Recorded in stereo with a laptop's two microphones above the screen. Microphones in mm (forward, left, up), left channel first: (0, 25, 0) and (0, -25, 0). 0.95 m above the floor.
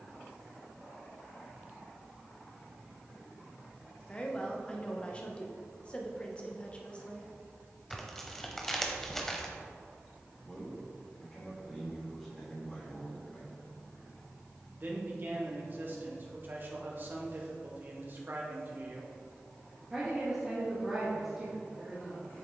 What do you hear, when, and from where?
4.1 s a woman speaking: 20° left (ahead or behind), 0.7 m
7.9 s tearing paper: 10° left (ahead or behind), 0.9 m
10.4 s a man speaking: 15° left (ahead or behind), 1.4 m
14.8 s a man speaking: 45° right (ahead or behind), 1.4 m
19.9 s a woman speaking: 5° right (ahead or behind), 1.5 m